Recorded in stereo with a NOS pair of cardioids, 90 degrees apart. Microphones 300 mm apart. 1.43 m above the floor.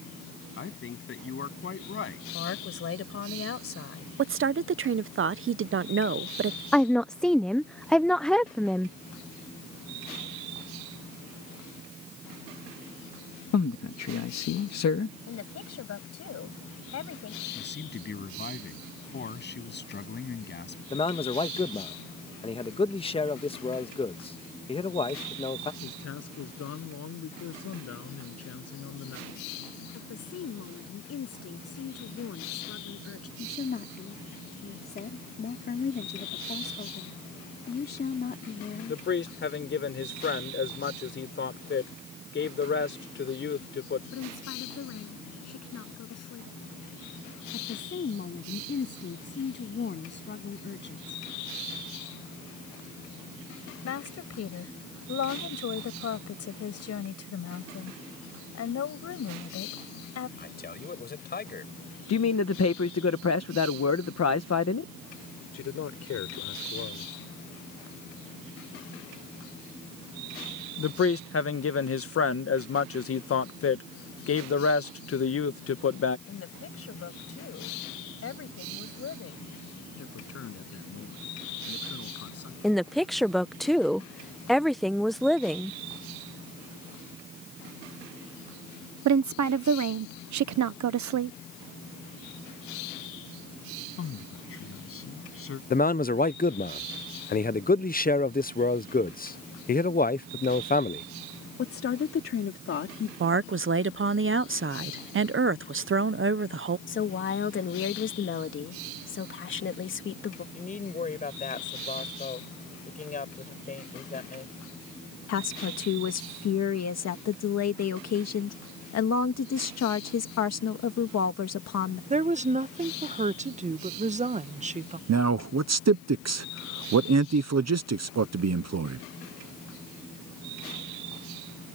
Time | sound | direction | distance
0.6 | a woman speaking | 45° left | ?
2.3 | a woman speaking | 50° left | ?
4.2 | a woman speaking | 45° right | ?
6.7 | a woman speaking | straight ahead | ?
13.5 | a man speaking | 60° left | ?
15.3 | a woman speaking | 55° left | ?
17.4 | a man speaking | 35° left | ?
20.9 | a man speaking | 20° left | ?
25.8 | a man speaking | 60° left | ?
29.9 | a woman speaking | 50° left | ?
33.4 | a woman speaking | 30° left | ?
38.9 | a man speaking | 40° left | ?
44.1 | a woman speaking | 55° left | ?
47.5 | a woman speaking | 35° left | ?
53.8 | a woman speaking | 55° left | ?
60.4 | a man speaking | 35° left | ?
62.1 | a man speaking | 60° left | ?
65.5 | a man speaking | 60° left | ?
70.8 | a man speaking | 50° left | ?
76.3 | a woman speaking | 50° left | ?
80.0 | a man speaking | 55° left | ?
82.6 | a woman speaking | straight ahead | ?
89.0 | a woman speaking | 70° right | ?
94.0 | a man speaking | 45° left | ?
95.7 | a man speaking | 30° left | ?
101.6 | a woman speaking | 45° left | ?
103.2 | a woman speaking | 45° right | ?
106.9 | a woman speaking | 40° left | ?
110.5 | a woman speaking | 25° left | ?
115.3 | a woman speaking | 60° left | ?
122.1 | a woman speaking | 25° right | ?
125.1 | a man speaking | 65° right | ?